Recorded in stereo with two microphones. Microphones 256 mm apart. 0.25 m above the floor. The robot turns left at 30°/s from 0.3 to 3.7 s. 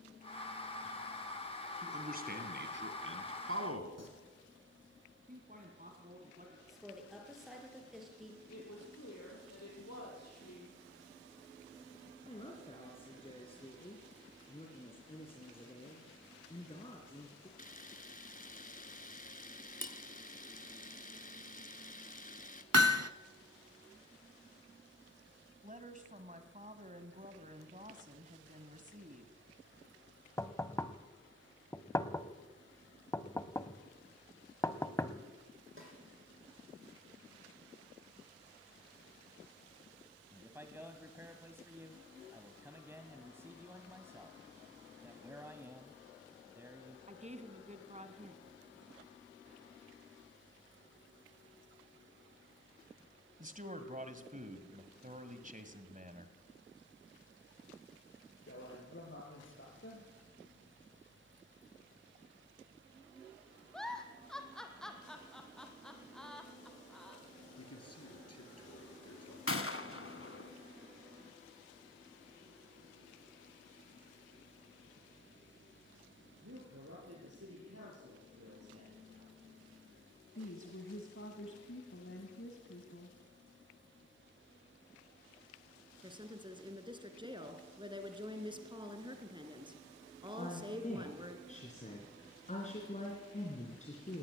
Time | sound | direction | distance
1.8 | a man speaking | 30° right | 2.5 m
4.0 | singing | 85° right | 4.5 m
5.3 | a man speaking | 35° right (ahead or behind) | 2.5 m
6.7 | a woman speaking | centre (ahead or behind) | 5.5 m
8.5 | a woman speaking | 80° left | 8.5 m
12.2 | a man speaking | 20° left (ahead or behind) | 3 m
17.6 | a camera shutter | 35° left (ahead or behind) | 1.2 m
22.7 | hammering | 70° right (ahead or behind) | 0.6 m
25.6 | a woman speaking | 30° right (ahead or behind) | 1.8 m
30.4 | knocking | 10° left (ahead or behind) | 0.9 m
35.8 | a snare drum | 50° right (ahead or behind) | 6.5 m
40.3 | a man speaking | 10° right (ahead or behind) | 1.3 m
47.1 | a woman speaking | 25° right (ahead or behind) | 1.8 m
53.4 | a man speaking | 30° right (ahead or behind) | 1.9 m
58.5 | a man speaking | 50° left (ahead or behind) | 6.5 m
63.7 | a giggle | centre (ahead or behind) | 2.0 m
67.6 | a man speaking | 70° left (ahead or behind) | 5 m
69.5 | a gunshot | 55° left (ahead or behind) | 1.2 m
76.4 | a man speaking | 65° right (ahead or behind) | 5.5 m
80.3 | a woman speaking | 55° left (ahead or behind) | 1.9 m
86.0 | a woman speaking | 20° right (ahead or behind) | 2.5 m
90.4 | a woman speaking | 30° left (ahead or behind) | 3 m